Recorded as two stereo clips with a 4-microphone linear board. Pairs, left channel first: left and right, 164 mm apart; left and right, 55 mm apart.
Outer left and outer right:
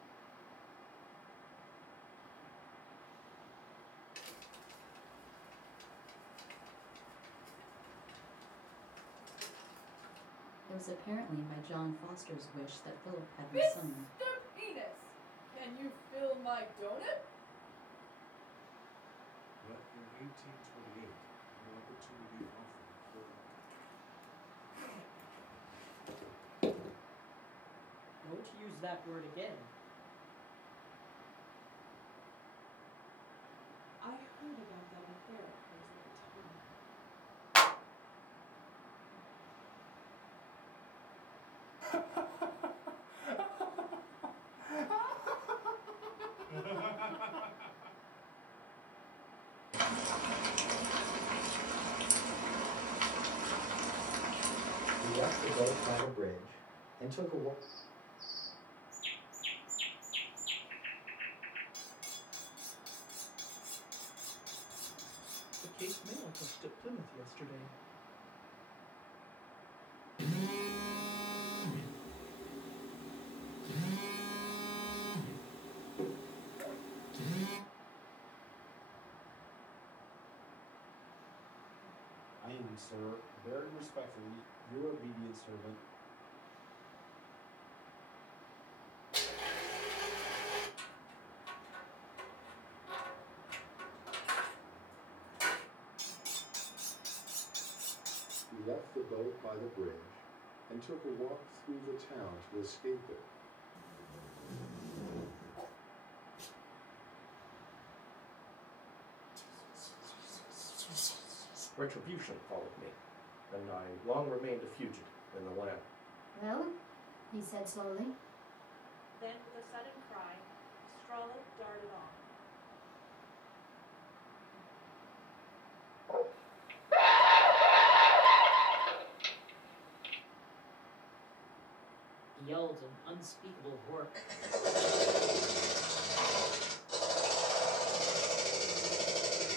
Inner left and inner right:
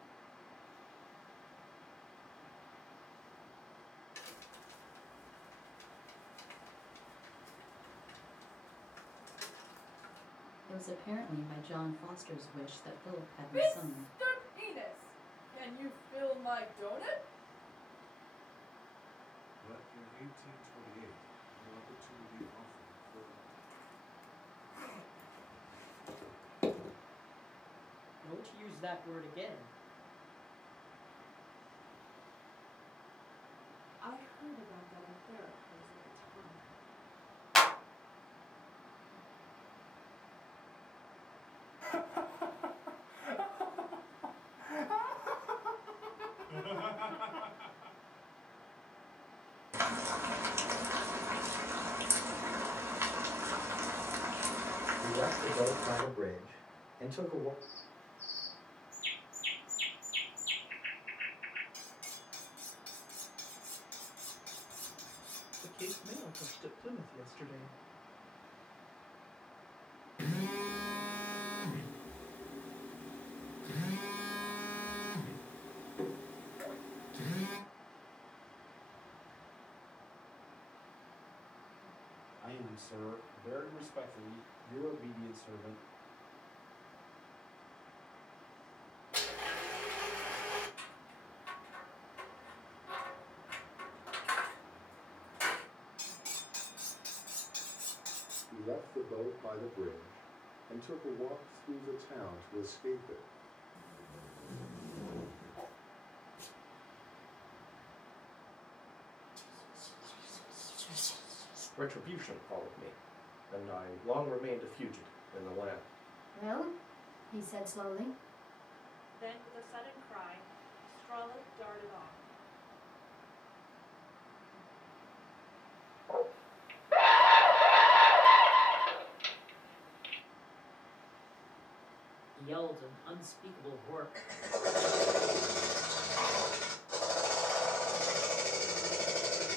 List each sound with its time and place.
4.2 s a crack: 55° left (ahead or behind), 0.6 m
10.7 s a woman speaking: 20° left (ahead or behind), 1.0 m
13.5 s a shout: 55° left (ahead or behind), 1.3 m
19.6 s a man speaking: 45° left (ahead or behind), 1.8 m
22.4 s a zipper: 55° left (ahead or behind), 0.6 m
28.2 s a woman speaking: 10° right (ahead or behind), 0.7 m
34.0 s a woman speaking: 40° right (ahead or behind), 1.2 m
37.5 s a clap: 5° left (ahead or behind), 0.6 m
41.8 s laughter: 30° left (ahead or behind), 0.7 m
46.4 s laughter: 10° left (ahead or behind), 2 m
49.7 s frying: 55° right (ahead or behind), 0.6 m
55.0 s a man speaking: 25° right (ahead or behind), 1.3 m
57.6 s a bird: 45° left (ahead or behind), 1.7 m
61.7 s cutlery clinking: 35° left (ahead or behind), 0.7 m
65.6 s a woman speaking: 15° left (ahead or behind), 1.8 m
70.2 s a phone buzzing: 35° left (ahead or behind), 0.6 m
76.6 s dripping: centre (ahead or behind), 1.2 m
82.4 s a man speaking: 25° left (ahead or behind), 1.9 m
89.1 s a blender: 30° left (ahead or behind), 1.5 m
90.8 s scissors: 25° left (ahead or behind), 1.4 m
96.0 s cutlery clinking: 20° left (ahead or behind), 1.6 m
98.5 s a man speaking: 35° right (ahead or behind), 0.7 m
103.8 s tape being pulled: 45° left (ahead or behind), 0.6 m
105.6 s a whoosh: 30° left (ahead or behind), 0.5 m
109.4 s whispering: 20° left (ahead or behind), 0.8 m
111.8 s a man speaking: 15° left (ahead or behind), 0.9 m
116.3 s a woman speaking: 25° left (ahead or behind), 1.2 m
119.1 s a woman speaking: 10° left (ahead or behind), 2.0 m
126.1 s a scream: 30° left (ahead or behind), 0.9 m
132.4 s a man speaking: 35° left (ahead or behind), 1.3 m
134.1 s a drill: 40° left (ahead or behind), 1.9 m